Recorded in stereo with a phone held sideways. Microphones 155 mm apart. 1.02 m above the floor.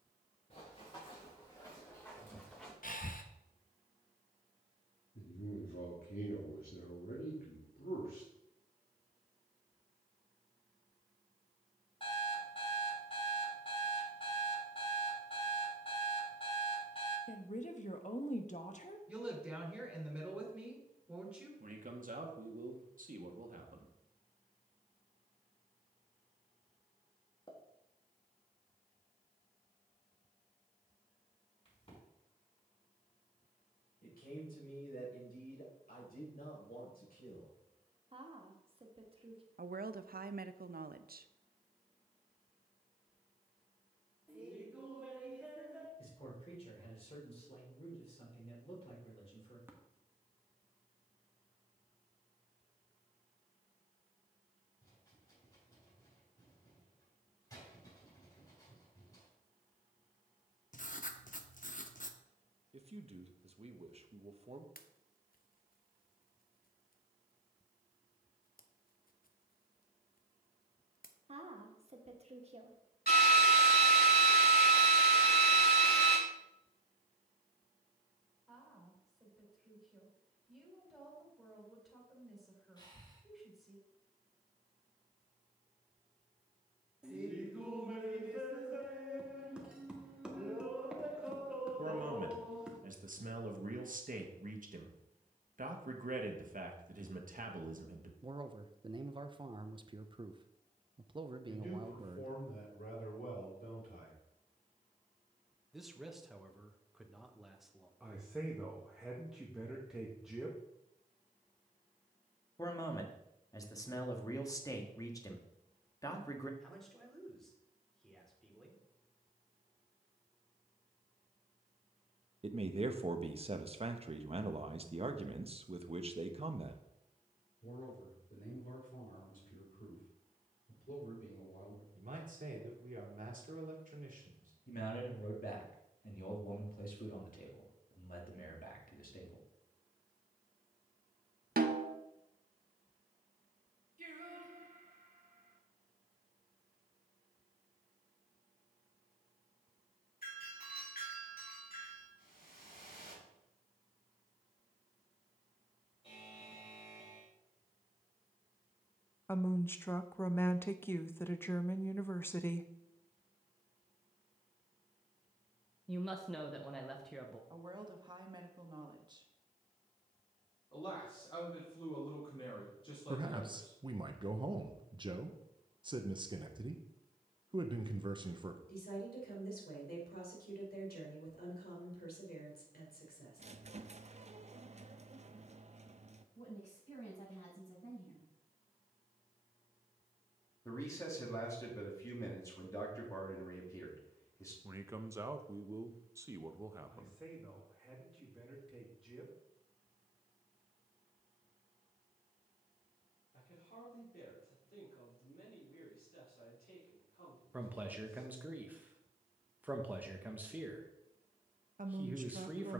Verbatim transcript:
The human volcano was now ready to burst. Get rid of your only daughter? You'll live down here in the middle with me, won't you? When he comes out, we will see what will happen. It came to me that indeed I did not want to kill. Ah, c'est Petruc. A world of high medical knowledge. This poor creature had a certain slight root of something that looked like religion for... If you do as we wish, we will form... Ah, c'est Petruchio. Ah, said Petruchio. You and all the world would talk amiss of her. You should see. For a moment, as the smell of real steak reached him, Doc regretted the fact that his metabolism had... Moreover, the name of our farm was pure proof. A plover being a wild bird. You do perform that rather well, don't I? This rest, however, could not last long. I say, though, hadn't you better take Jib? For a moment, as the smell of real steak reached him, Doc regretted... How much do I lose? He asked feebly. It may therefore be satisfactory to analyze the arguments with which they combat. Moreover, the name of our farm is pure proof. A plover being a wild... You might say that we are master electronicians. He mounted and rode back, and the old woman placed food on the table and led the mare back to the stable. A moonstruck, romantic youth at a German university. You must know that when I left here, a, a world of high medical knowledge. Alas, out of it flew a little canary, just like Perhaps we might go home, Joe, said Miss Schenectady, who had been conversing for... Deciding to come this way, they prosecuted their journey with uncommon perseverance and success. What an experience I've had since I've been here. The recess had lasted but a few minutes when Doctor Barton reappeared. His when he comes out, we will see what will happen. I say, though, hadn't you better take Jib? I could hardly bear to think of the many weary steps I had taken. Come. From pleasure comes grief. From pleasure comes fear. He who is free from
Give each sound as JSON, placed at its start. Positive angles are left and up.
{"t": 0.5, "sound": "running footsteps", "side_deg": 40, "distance_m": 4.0}
{"t": 2.8, "sound": "breathing", "side_deg": 65, "distance_m": 0.8}
{"t": 5.2, "sound": "a man speaking", "side_deg": 80, "distance_m": 2.0}
{"t": 12.0, "sound": "an alarm clock", "side_deg": 35, "distance_m": 3.5}
{"t": 17.3, "sound": "a woman speaking", "side_deg": 50, "distance_m": 1.0}
{"t": 19.1, "sound": "a woman speaking", "side_deg": -5, "distance_m": 3.0}
{"t": 21.6, "sound": "a man speaking", "side_deg": -60, "distance_m": 1.4}
{"t": 27.5, "sound": "a pop", "side_deg": 30, "distance_m": 1.6}
{"t": 31.6, "sound": "a crack", "side_deg": 40, "distance_m": 5.5}
{"t": 34.0, "sound": "a man speaking", "side_deg": 75, "distance_m": 4.5}
{"t": 38.1, "sound": "a woman speaking", "side_deg": -35, "distance_m": 1.5}
{"t": 39.6, "sound": "a woman speaking", "side_deg": -75, "distance_m": 0.5}
{"t": 44.3, "sound": "laughter", "side_deg": -10, "distance_m": 2.0}
{"t": 46.0, "sound": "a man speaking", "side_deg": 40, "distance_m": 4.0}
{"t": 49.7, "sound": "tapping", "side_deg": -15, "distance_m": 1.2}
{"t": 54.8, "sound": "a rattle", "side_deg": 25, "distance_m": 4.5}
{"t": 60.7, "sound": "writing", "side_deg": 60, "distance_m": 0.8}
{"t": 62.7, "sound": "a man speaking", "side_deg": -45, "distance_m": 0.9}
{"t": 64.8, "sound": "a pop", "side_deg": 70, "distance_m": 0.7}
{"t": 71.3, "sound": "a woman speaking", "side_deg": -45, "distance_m": 1.5}
{"t": 73.1, "sound": "a drill", "side_deg": 85, "distance_m": 5.0}
{"t": 78.5, "sound": "a woman speaking", "side_deg": 0, "distance_m": 3.5}
{"t": 82.8, "sound": "breathing", "side_deg": 30, "distance_m": 1.9}
{"t": 87.0, "sound": "laughter", "side_deg": -5, "distance_m": 1.9}
{"t": 91.8, "sound": "a man speaking", "side_deg": -60, "distance_m": 1.3}
{"t": 98.2, "sound": "a man speaking", "side_deg": -30, "distance_m": 0.6}
{"t": 101.5, "sound": "a man speaking", "side_deg": 80, "distance_m": 5.0}
{"t": 105.7, "sound": "a man speaking", "side_deg": 0, "distance_m": 1.1}
{"t": 108.0, "sound": "a man speaking", "side_deg": -5, "distance_m": 1.2}
{"t": 112.6, "sound": "a man speaking", "side_deg": 20, "distance_m": 1.4}
{"t": 116.6, "sound": "a man speaking", "side_deg": 0, "distance_m": 2.5}
{"t": 122.4, "sound": "a man speaking", "side_deg": -40, "distance_m": 0.8}
{"t": 127.6, "sound": "a man speaking", "side_deg": 65, "distance_m": 5.0}
{"t": 131.9, "sound": "a man speaking", "side_deg": -60, "distance_m": 2.0}
{"t": 134.7, "sound": "a man speaking", "side_deg": 70, "distance_m": 2.5}
{"t": 141.6, "sound": "a snare drum", "side_deg": -75, "distance_m": 0.9}
{"t": 144.0, "sound": "singing", "side_deg": -60, "distance_m": 1.6}
{"t": 150.2, "sound": "a doorbell", "side_deg": 75, "distance_m": 3.5}
{"t": 152.2, "sound": "a whoosh", "side_deg": 75, "distance_m": 3.0}
{"t": 156.0, "sound": "a buzzer", "side_deg": 40, "distance_m": 4.5}
{"t": 159.3, "sound": "a woman speaking", "side_deg": 15, "distance_m": 0.6}
{"t": 165.9, "sound": "a woman speaking", "side_deg": 5, "distance_m": 0.8}
{"t": 167.5, "sound": "a woman speaking", "side_deg": -30, "distance_m": 1.2}
{"t": 170.7, "sound": "a man speaking", "side_deg": 35, "distance_m": 3.0}
{"t": 173.1, "sound": "a man speaking", "side_deg": -30, "distance_m": 0.8}
{"t": 178.7, "sound": "a woman speaking", "side_deg": 85, "distance_m": 3.0}
{"t": 183.4, "sound": "a squeak", "side_deg": -45, "distance_m": 0.5}
{"t": 186.3, "sound": "a woman speaking", "side_deg": 45, "distance_m": 4.5}
{"t": 190.7, "sound": "a man speaking", "side_deg": 20, "distance_m": 2.5}
{"t": 194.6, "sound": "a man speaking", "side_deg": -20, "distance_m": 0.7}
{"t": 196.9, "sound": "a man speaking", "side_deg": -5, "distance_m": 2.0}
{"t": 203.3, "sound": "a man speaking", "side_deg": 80, "distance_m": 3.0}
{"t": 207.5, "sound": "a man speaking", "side_deg": -10, "distance_m": 1.2}
{"t": 211.8, "sound": "a woman speaking", "side_deg": -60, "distance_m": 0.9}